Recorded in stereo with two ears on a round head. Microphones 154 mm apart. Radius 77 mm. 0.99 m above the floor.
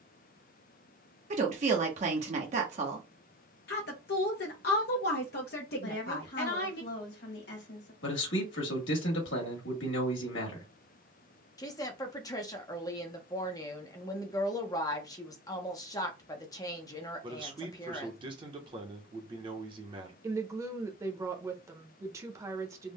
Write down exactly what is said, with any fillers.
I don't feel like playing tonight, that's all. How the fools and all the wise folks are Whatever dignified, and power I'm... flows from the essence of... But a sweep for so distant a planet would be no easy matter. She sent for Patricia early in the forenoon, and when the girl arrived, she was almost shocked by the change in her but aunt's appearance. But a sweep for so distant a planet would be no easy matter. In the gloom that they brought with them, the two pirates did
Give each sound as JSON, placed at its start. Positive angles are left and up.
{"t": 1.3, "sound": "a woman speaking", "side_deg": -40, "distance_m": 1.0}
{"t": 3.7, "sound": "a woman speaking", "side_deg": 65, "distance_m": 0.7}
{"t": 5.8, "sound": "a woman speaking", "side_deg": 65, "distance_m": 1.6}
{"t": 8.0, "sound": "a man speaking", "side_deg": 80, "distance_m": 1.4}
{"t": 11.6, "sound": "a woman speaking", "side_deg": 20, "distance_m": 0.7}
{"t": 17.2, "sound": "a man speaking", "side_deg": -30, "distance_m": 0.9}
{"t": 20.2, "sound": "a woman speaking", "side_deg": -15, "distance_m": 0.7}